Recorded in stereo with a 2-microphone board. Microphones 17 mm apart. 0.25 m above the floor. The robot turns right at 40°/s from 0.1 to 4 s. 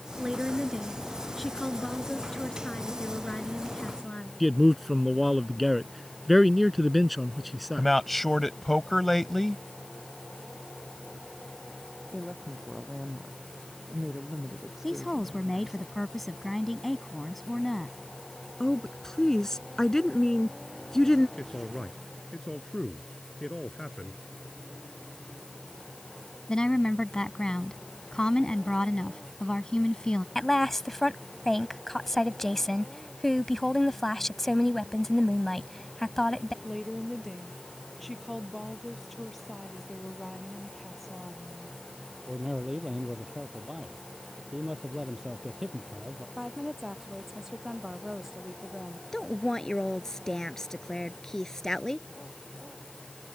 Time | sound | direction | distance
0.2 | a woman speaking | 45° right | ?
4.4 | a man speaking | centre (ahead or behind) | ?
7.8 | a man speaking | 10° left (ahead or behind) | ?
12.1 | a woman speaking | 30° right (ahead or behind) | ?
14.8 | a woman speaking | 5° left (ahead or behind) | ?
18.6 | a woman speaking | 30° left (ahead or behind) | ?
21.4 | a man speaking | 35° left (ahead or behind) | ?
26.5 | a woman speaking | 50° left (ahead or behind) | ?
30.4 | a woman speaking | 20° left (ahead or behind) | ?
36.6 | a woman speaking | 5° left (ahead or behind) | ?
42.3 | a man speaking | 35° right (ahead or behind) | ?
46.4 | a woman speaking | 20° right (ahead or behind) | ?
49.1 | a woman speaking | 30° left (ahead or behind) | ?